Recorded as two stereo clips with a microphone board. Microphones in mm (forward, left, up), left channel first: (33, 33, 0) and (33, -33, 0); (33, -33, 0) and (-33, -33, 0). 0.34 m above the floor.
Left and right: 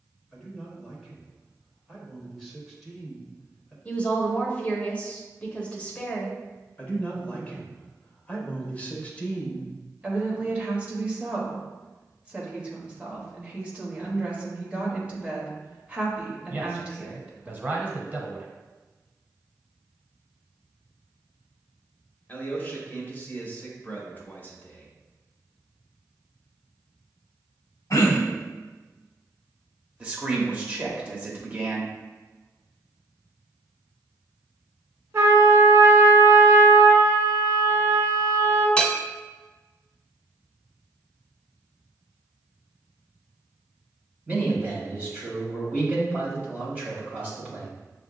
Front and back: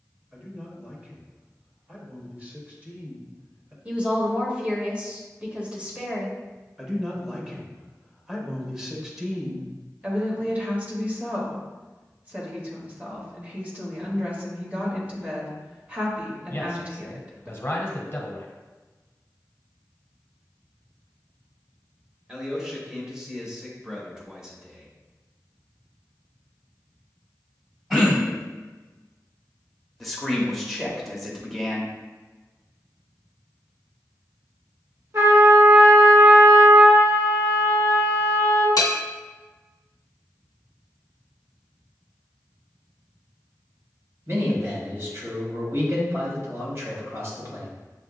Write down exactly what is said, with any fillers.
He was all the more furious because despairing. I do not like him. I'm only sixteen. Evidently it has to be so, said he to himself, and hastily undressing he got into bed, happy and yes, agitated. Yes. As right as the devil would have it. Alyosha came to see his sick brother twice a day. The screen was checked as it began. Many of them, it is true, were weakened by the long trip across the plain.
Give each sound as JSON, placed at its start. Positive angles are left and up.
{"t": 0.3, "sound": "a man speaking", "azimuth_deg": 175, "distance_m": 1.5}
{"t": 3.9, "sound": "a woman speaking", "azimuth_deg": 135, "distance_m": 0.9}
{"t": 6.8, "sound": "a man speaking", "azimuth_deg": 110, "distance_m": 0.8}
{"t": 10.0, "sound": "a woman speaking", "azimuth_deg": -140, "distance_m": 1.0}
{"t": 16.5, "sound": "a man speaking", "azimuth_deg": -40, "distance_m": 1.2}
{"t": 22.3, "sound": "a man speaking", "azimuth_deg": 110, "distance_m": 1.1}
{"t": 27.9, "sound": "throat clearing", "azimuth_deg": 95, "distance_m": 1.5}
{"t": 30.0, "sound": "a man speaking", "azimuth_deg": -85, "distance_m": 0.9}
{"t": 35.1, "sound": "a trumpet", "azimuth_deg": -140, "distance_m": 1.4}
{"t": 38.8, "sound": "a bell", "azimuth_deg": 15, "distance_m": 0.5}
{"t": 44.3, "sound": "a man speaking", "azimuth_deg": -150, "distance_m": 2.0}